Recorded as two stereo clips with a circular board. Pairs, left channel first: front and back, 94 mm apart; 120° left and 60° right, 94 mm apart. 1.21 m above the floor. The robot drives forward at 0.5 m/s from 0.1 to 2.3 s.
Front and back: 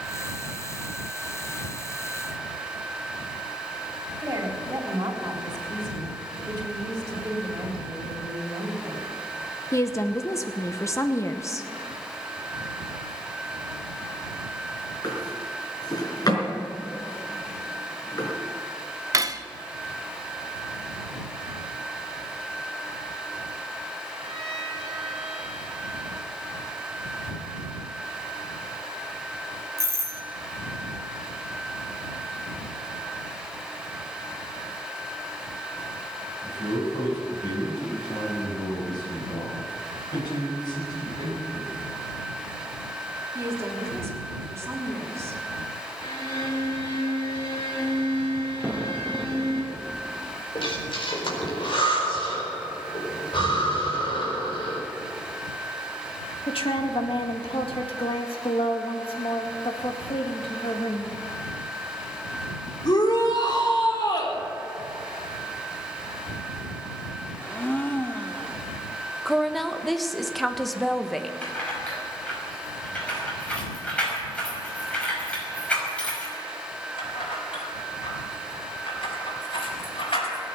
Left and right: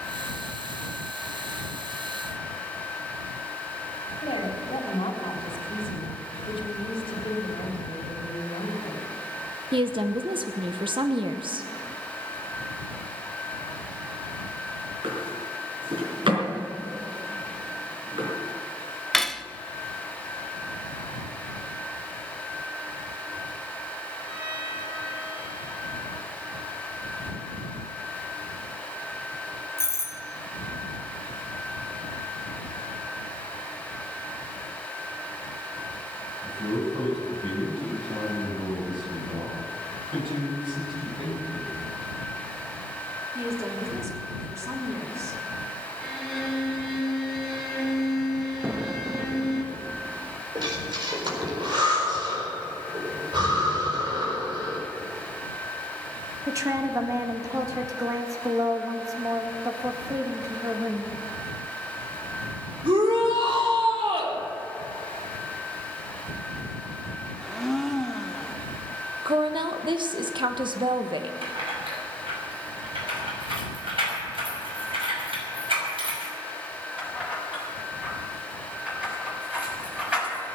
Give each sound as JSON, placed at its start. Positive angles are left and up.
{"t": 4.2, "sound": "a woman speaking", "azimuth_deg": 125, "distance_m": 3.5}
{"t": 9.7, "sound": "a woman speaking", "azimuth_deg": -55, "distance_m": 0.9}
{"t": 15.0, "sound": "a drawer", "azimuth_deg": -45, "distance_m": 4.0}
{"t": 19.1, "sound": "cutlery clinking", "azimuth_deg": -155, "distance_m": 0.6}
{"t": 24.2, "sound": "a violin", "azimuth_deg": -80, "distance_m": 7.5}
{"t": 29.8, "sound": "a doorbell", "azimuth_deg": 155, "distance_m": 0.9}
{"t": 36.4, "sound": "a man speaking", "azimuth_deg": -40, "distance_m": 6.0}
{"t": 43.4, "sound": "a woman speaking", "azimuth_deg": -120, "distance_m": 3.0}
{"t": 46.0, "sound": "a violin", "azimuth_deg": 35, "distance_m": 3.0}
{"t": 48.6, "sound": "an explosion", "azimuth_deg": -115, "distance_m": 0.6}
{"t": 50.5, "sound": "breathing", "azimuth_deg": -25, "distance_m": 4.5}
{"t": 56.5, "sound": "a woman speaking", "azimuth_deg": -5, "distance_m": 2.0}
{"t": 62.8, "sound": "a shout", "azimuth_deg": -40, "distance_m": 4.0}
{"t": 67.4, "sound": "a blender", "azimuth_deg": 35, "distance_m": 0.8}
{"t": 69.2, "sound": "a woman speaking", "azimuth_deg": -90, "distance_m": 1.1}
{"t": 71.4, "sound": "keys jangling", "azimuth_deg": -75, "distance_m": 5.5}
{"t": 77.0, "sound": "keys jangling", "azimuth_deg": 20, "distance_m": 5.5}